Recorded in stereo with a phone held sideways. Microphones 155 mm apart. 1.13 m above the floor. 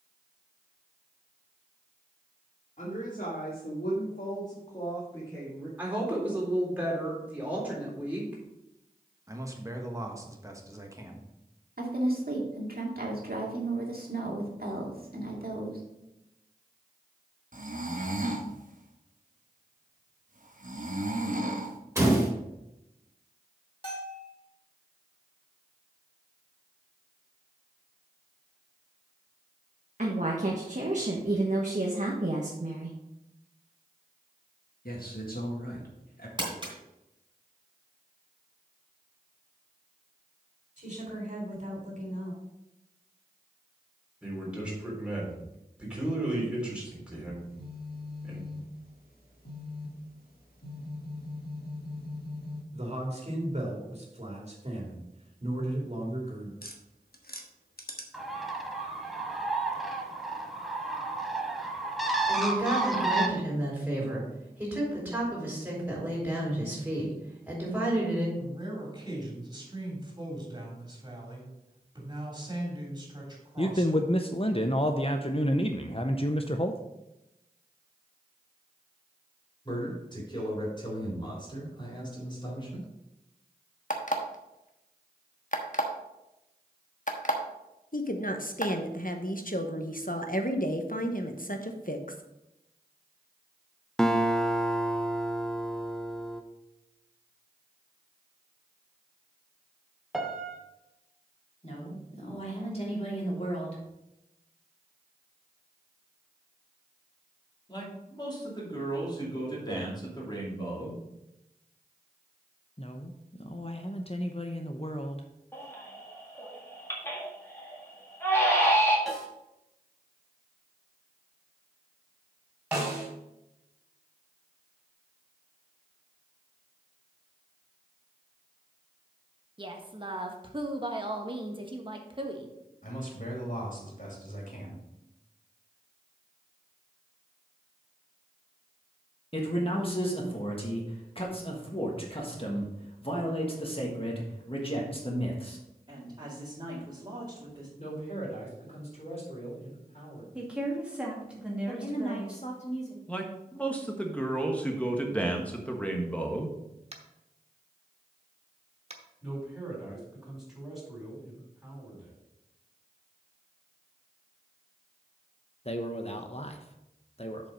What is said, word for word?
Under his eyes, the wooden folds of cloth became I hope it was a little better the alternate week. I must bear the loss as best as I can. I've been asleep and dreamt I was driving over the snow with bells, and I dozed. And why can't you cherish her, even though she is happy? Asked Mary. Yes, it's all right. She shook her head without looking up. They were desperate men, peculiarly interesting to him, and The hogskin belt was flat as fan, nor did it longer girdle. And when God had granted him that favor, he took the top of a stick that lay down at his feet, and divided it. On rare occasions, a stream flows down this valley, but now sand dunes stretch across. You've been with Miss Linden all the afternoon and evening, haven't you, Mister Holt? Murdered to kill a reptilian monster? I asked in astonishment. He could not stand it to have these children he saw every day find him in such a fix. No, no, I haven't anybody in the world. Like most of the girls who go to dance at the Rainbow. No, no, I haven't anybody in the world. Yes, love, poo by all means if you like pooey. I must bear the loss as best as I can. It renounces authority, cuts athwart custom, violates the sacred, rejects the myths. And as this night was lodged with this, no paradise becomes terrestrial in her power. He carried a sack to the nearest in the night, soft music. Like most of the girls who go to dance at the Rainbow. No paradise becomes terrestrial in her power day. They were without life. They were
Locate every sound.
2.8 s a woman speaking: 50° left (ahead or behind), 2 m; by 5.7 s 15° left (ahead or behind), 2.5 m
5.8 s a woman speaking: 10° right (ahead or behind), 3.5 m
9.3 s a man speaking: 20° right (ahead or behind), 1.3 m
11.8 s a woman speaking: 75° right (ahead or behind), 2 m
17.5 s snoring: 60° right (ahead or behind), 1.1 m
21.9 s a door slam: 15° right (ahead or behind), 4 m
23.8 s a bell: 30° left (ahead or behind), 2.5 m
30.0 s a woman speaking: 50° right (ahead or behind), 1.1 m
34.9 s a man speaking: 75° left (ahead or behind), 2.0 m
36.4 s crumpling: 30° right (ahead or behind), 3 m
40.8 s a woman speaking: 55° right (ahead or behind), 3.5 m
44.2 s a man speaking: 5° right (ahead or behind), 3.5 m
47.4 s a phone buzzing: 75° left (ahead or behind), 1.7 m
52.7 s a man speaking: 45° right (ahead or behind), 2.5 m
56.6 s tapping: 80° left, 1.1 m
58.1 s a bird: centre (ahead or behind), 1.2 m
62.3 s a woman speaking: 10° right (ahead or behind), 4 m
68.4 s a man speaking: 30° right (ahead or behind), 3 m
73.6 s a man speaking: 35° left (ahead or behind), 0.5 m
79.7 s a man speaking: 30° left (ahead or behind), 3.5 m
83.9 s an alarm clock: 55° left (ahead or behind), 1.1 m
87.9 s a woman speaking: 65° left (ahead or behind), 1.0 m
94.0 s a guitar: 5° left (ahead or behind), 0.6 m
100.1 s a piano: centre (ahead or behind), 1.3 m
101.6 s a woman speaking: 45° left (ahead or behind), 3.5 m
107.7 s a man speaking: 30° left (ahead or behind), 3 m
112.8 s a woman speaking: 40° left (ahead or behind), 0.6 m
115.5 s a baby crying: 15° left (ahead or behind), 1.8 m
119.1 s a snare drum: centre (ahead or behind), 3 m
122.7 s a snare drum: 10° right (ahead or behind), 4.5 m
129.6 s a woman speaking: 35° right (ahead or behind), 1.3 m
132.8 s a man speaking: 55° left (ahead or behind), 2.5 m
139.3 s a man speaking: 35° left (ahead or behind), 1.4 m
145.9 s a woman speaking: 30° right (ahead or behind), 2.5 m
147.8 s a man speaking: 45° left (ahead or behind), 4 m
150.3 s a woman speaking: 5° right (ahead or behind), 2.5 m
151.7 s a woman speaking: 45° left (ahead or behind), 2.5 m
153.1 s a man speaking: 10° left (ahead or behind), 1.3 m
156.9 s tapping: 40° right (ahead or behind), 0.9 m
159.2 s a man speaking: 5° right (ahead or behind), 4 m
165.7 s a man speaking: 40° left (ahead or behind), 0.7 m